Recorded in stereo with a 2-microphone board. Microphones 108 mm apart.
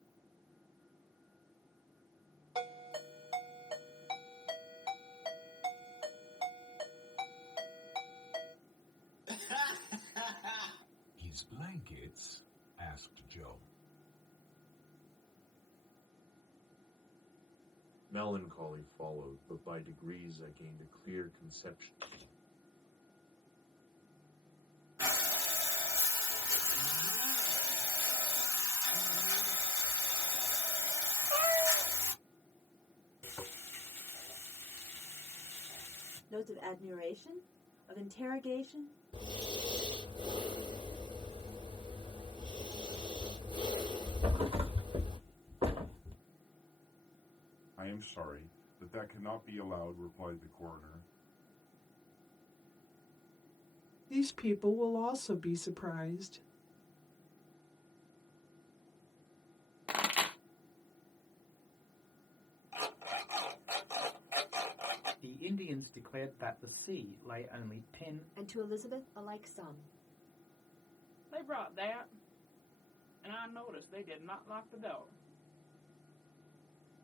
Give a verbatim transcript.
His blankets? Asked Joe. Melancholy followed, but by degrees I gained a clear conception. Notes of admiration? Of interrogation? I am sorry, but that cannot be allowed, replied the coroner. These people will also be surprised. The Indians declared that the sea lay only ten... And to Elizabeth, a like sum. They brought that, and I noticed they did not lock the door.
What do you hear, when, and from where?
2.5 s a ringtone: 55° right (ahead or behind), 1.9 m
9.3 s laughter: 40° right (ahead or behind), 1.3 m
11.2 s a man speaking: 60° right (ahead or behind), 1.9 m
18.1 s a man speaking: 55° right (ahead or behind), 1.2 m
22.0 s chewing: 60° right (ahead or behind), 1.3 m
25.0 s breathing: 30° right (ahead or behind), 1.4 m
31.3 s a cat meowing: 50° right (ahead or behind), 0.8 m
33.2 s frying: 25° left (ahead or behind), 0.9 m
36.3 s a woman speaking: 30° right (ahead or behind), 0.7 m
39.1 s breathing: 40° right (ahead or behind), 1.8 m
44.2 s a thud: 60° right (ahead or behind), 0.9 m
47.8 s a man speaking: 25° left (ahead or behind), 0.9 m
54.1 s a woman speaking: 5° left (ahead or behind), 1.0 m
59.9 s a pop: 10° right (ahead or behind), 0.7 m
62.7 s an alarm clock: 25° right (ahead or behind), 1.1 m
65.2 s a man speaking: 15° right (ahead or behind), 0.8 m
68.4 s a woman speaking: 30° right (ahead or behind), 1.0 m
71.3 s a woman speaking: 15° right (ahead or behind), 0.8 m